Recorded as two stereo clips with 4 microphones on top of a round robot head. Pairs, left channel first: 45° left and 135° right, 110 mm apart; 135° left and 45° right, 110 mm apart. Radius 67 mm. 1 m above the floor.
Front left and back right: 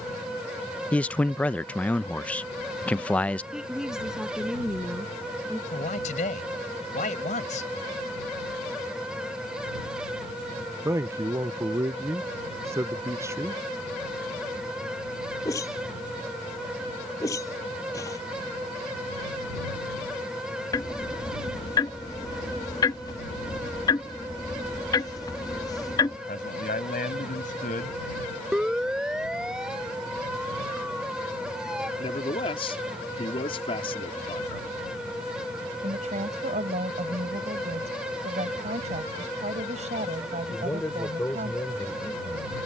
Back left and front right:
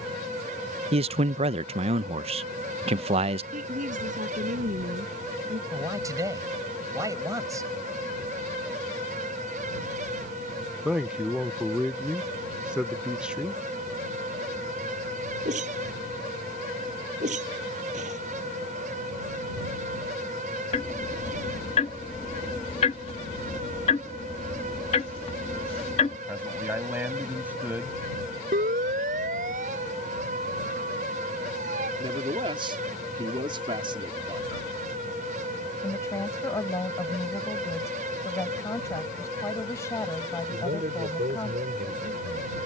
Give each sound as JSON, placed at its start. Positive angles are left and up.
{"t": 0.9, "sound": "a man speaking", "azimuth_deg": -30}
{"t": 3.5, "sound": "a woman speaking", "azimuth_deg": -50}
{"t": 5.7, "sound": "a man speaking", "azimuth_deg": 20}
{"t": 10.8, "sound": "a man speaking", "azimuth_deg": -120}
{"t": 15.4, "sound": "a whoosh", "azimuth_deg": -20}
{"t": 20.7, "sound": "ticking", "azimuth_deg": 95}
{"t": 26.3, "sound": "a man speaking", "azimuth_deg": 30}
{"t": 28.5, "sound": "a siren", "azimuth_deg": -50}
{"t": 32.0, "sound": "a man speaking", "azimuth_deg": 0}
{"t": 35.8, "sound": "a woman speaking", "azimuth_deg": -160}
{"t": 40.5, "sound": "a man speaking", "azimuth_deg": -30}